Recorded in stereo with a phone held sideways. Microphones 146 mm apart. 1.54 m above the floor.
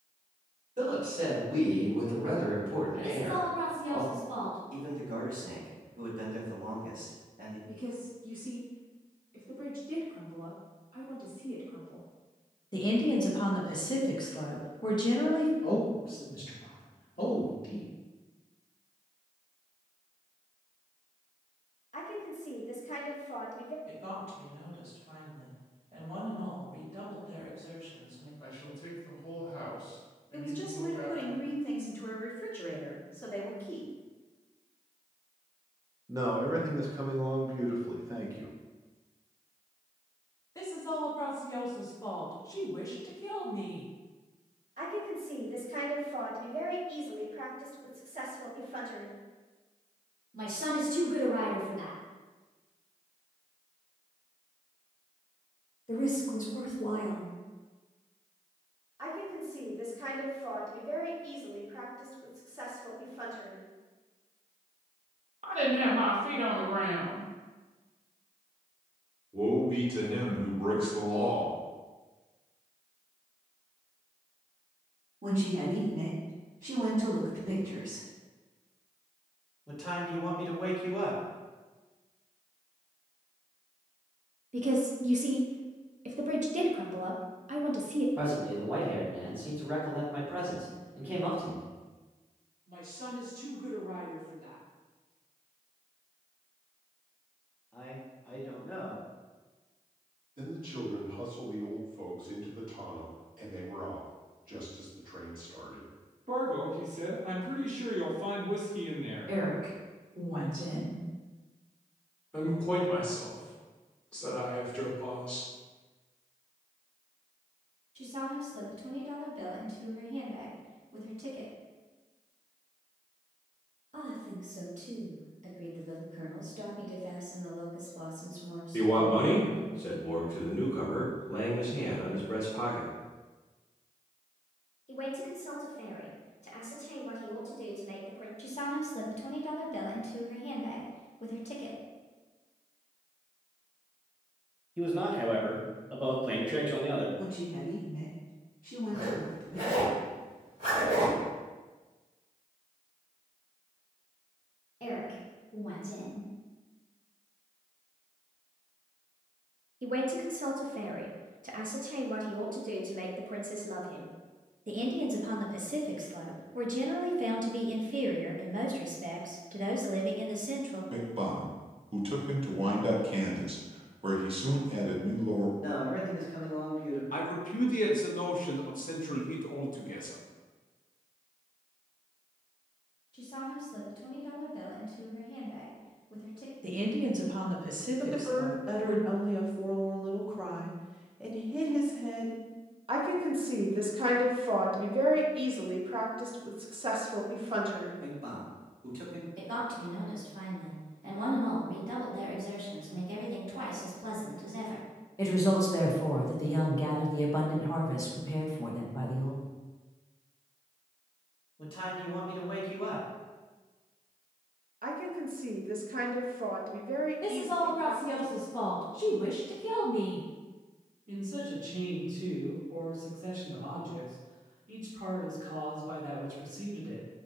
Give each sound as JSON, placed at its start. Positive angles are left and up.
{"t": 0.8, "sound": "a woman speaking", "side_deg": -65, "distance_m": 1.9}
{"t": 3.0, "sound": "a woman speaking", "side_deg": -45, "distance_m": 1.2}
{"t": 4.7, "sound": "a man speaking", "side_deg": -70, "distance_m": 1.2}
{"t": 7.7, "sound": "a woman speaking", "side_deg": -80, "distance_m": 1.6}
{"t": 12.7, "sound": "a woman speaking", "side_deg": 30, "distance_m": 0.7}
{"t": 15.6, "sound": "a man speaking", "side_deg": 80, "distance_m": 1.0}
{"t": 21.9, "sound": "a woman speaking", "side_deg": 55, "distance_m": 0.7}
{"t": 23.9, "sound": "a woman speaking", "side_deg": -50, "distance_m": 1.7}
{"t": 28.4, "sound": "a man speaking", "side_deg": 30, "distance_m": 1.3}
{"t": 30.3, "sound": "a woman speaking", "side_deg": 15, "distance_m": 1.1}
{"t": 36.1, "sound": "a man speaking", "side_deg": -25, "distance_m": 0.6}
{"t": 40.5, "sound": "a woman speaking", "side_deg": 25, "distance_m": 0.8}
{"t": 44.8, "sound": "a woman speaking", "side_deg": -80, "distance_m": 1.7}
{"t": 50.3, "sound": "a woman speaking", "side_deg": -80, "distance_m": 1.2}
{"t": 55.9, "sound": "a woman speaking", "side_deg": 60, "distance_m": 0.9}
{"t": 59.0, "sound": "a woman speaking", "side_deg": -25, "distance_m": 1.2}
{"t": 65.4, "sound": "a woman speaking", "side_deg": -55, "distance_m": 0.8}
{"t": 69.3, "sound": "a man speaking", "side_deg": -40, "distance_m": 1.3}
{"t": 75.2, "sound": "a woman speaking", "side_deg": -65, "distance_m": 1.0}
{"t": 79.7, "sound": "a man speaking", "side_deg": 0, "distance_m": 1.2}
{"t": 84.5, "sound": "a woman speaking", "side_deg": -60, "distance_m": 0.6}
{"t": 88.2, "sound": "a man speaking", "side_deg": -15, "distance_m": 1.4}
{"t": 92.7, "sound": "a woman speaking", "side_deg": -85, "distance_m": 1.4}
{"t": 97.7, "sound": "a man speaking", "side_deg": 10, "distance_m": 1.0}
{"t": 100.4, "sound": "a man speaking", "side_deg": -80, "distance_m": 1.9}
{"t": 106.3, "sound": "a man speaking", "side_deg": -55, "distance_m": 0.9}
{"t": 109.3, "sound": "a woman speaking", "side_deg": -70, "distance_m": 1.9}
{"t": 112.3, "sound": "a man speaking", "side_deg": 15, "distance_m": 1.3}
{"t": 118.0, "sound": "a woman speaking", "side_deg": -50, "distance_m": 1.3}
{"t": 123.9, "sound": "a woman speaking", "side_deg": -60, "distance_m": 1.1}
{"t": 128.7, "sound": "a man speaking", "side_deg": 25, "distance_m": 0.7}
{"t": 134.9, "sound": "a man speaking", "side_deg": 55, "distance_m": 1.0}
{"t": 138.4, "sound": "a woman speaking", "side_deg": 50, "distance_m": 0.7}
{"t": 144.8, "sound": "a man speaking", "side_deg": -10, "distance_m": 0.8}
{"t": 147.2, "sound": "a woman speaking", "side_deg": 75, "distance_m": 1.0}
{"t": 148.9, "sound": "a zipper", "side_deg": -60, "distance_m": 1.9}
{"t": 154.8, "sound": "a woman speaking", "side_deg": 40, "distance_m": 0.9}
{"t": 159.8, "sound": "a man speaking", "side_deg": -70, "distance_m": 0.6}
{"t": 164.7, "sound": "a woman speaking", "side_deg": -65, "distance_m": 0.6}
{"t": 170.9, "sound": "a man speaking", "side_deg": -40, "distance_m": 0.7}
{"t": 175.6, "sound": "a man speaking", "side_deg": 70, "distance_m": 1.1}
{"t": 177.1, "sound": "a man speaking", "side_deg": 70, "distance_m": 0.6}
{"t": 183.1, "sound": "a woman speaking", "side_deg": 35, "distance_m": 0.8}
{"t": 186.6, "sound": "a woman speaking", "side_deg": -65, "distance_m": 0.6}
{"t": 188.0, "sound": "a woman speaking", "side_deg": -5, "distance_m": 0.7}
{"t": 192.9, "sound": "a woman speaking", "side_deg": -40, "distance_m": 0.6}
{"t": 198.0, "sound": "a man speaking", "side_deg": -75, "distance_m": 1.1}
{"t": 199.4, "sound": "a woman speaking", "side_deg": -75, "distance_m": 1.6}
{"t": 205.2, "sound": "a woman speaking", "side_deg": 20, "distance_m": 0.6}
{"t": 211.6, "sound": "a man speaking", "side_deg": 35, "distance_m": 1.2}
{"t": 214.8, "sound": "a woman speaking", "side_deg": -80, "distance_m": 0.6}
{"t": 217.2, "sound": "a woman speaking", "side_deg": 20, "distance_m": 0.5}
{"t": 221.1, "sound": "a man speaking", "side_deg": -65, "distance_m": 1.2}